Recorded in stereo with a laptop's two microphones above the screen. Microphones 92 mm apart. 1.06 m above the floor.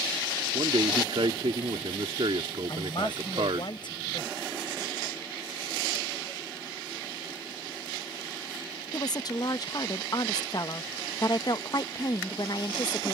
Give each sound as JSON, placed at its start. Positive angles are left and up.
{"t": 0.5, "sound": "a man speaking", "side_deg": -85}
{"t": 2.7, "sound": "a man speaking", "side_deg": 60}
{"t": 8.9, "sound": "a woman speaking", "side_deg": 45}